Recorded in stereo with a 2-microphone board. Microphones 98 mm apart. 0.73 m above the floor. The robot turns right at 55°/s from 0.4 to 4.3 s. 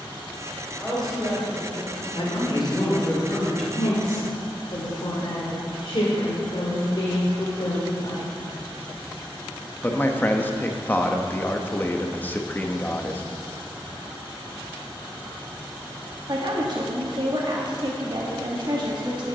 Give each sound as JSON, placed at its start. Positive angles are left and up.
{"t": 0.8, "sound": "a woman speaking", "azimuth_deg": -10, "distance_m": 3.0}
{"t": 2.1, "sound": "a man speaking", "azimuth_deg": 95, "distance_m": 3.0}
{"t": 3.8, "sound": "a woman speaking", "azimuth_deg": 85, "distance_m": 2.0}
{"t": 9.8, "sound": "a man speaking", "side_deg": 20, "distance_m": 0.8}
{"t": 16.3, "sound": "a woman speaking", "side_deg": -50, "distance_m": 1.2}